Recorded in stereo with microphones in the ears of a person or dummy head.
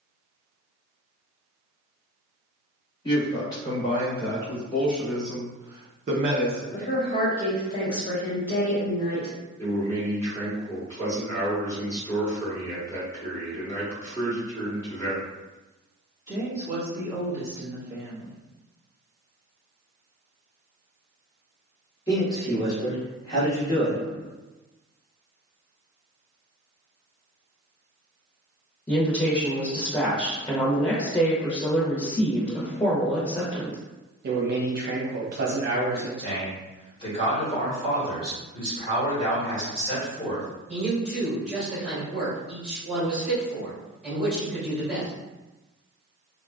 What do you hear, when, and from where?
3.0 s a woman speaking: 30° left (ahead or behind), 1.9 m; by 6.6 s 70° right (ahead or behind), 0.7 m
6.7 s a woman speaking: 50° left (ahead or behind), 1.1 m
9.6 s a man speaking: 15° left (ahead or behind), 1.7 m
16.3 s a woman speaking: 20° right (ahead or behind), 1.6 m
22.1 s a man speaking: 25° left (ahead or behind), 1.2 m
28.9 s a woman speaking: 20° left (ahead or behind), 0.7 m
34.2 s a man speaking: 55° right (ahead or behind), 0.8 m
36.2 s a man speaking: 30° left (ahead or behind), 1.8 m
40.7 s a man speaking: 10° right (ahead or behind), 1.5 m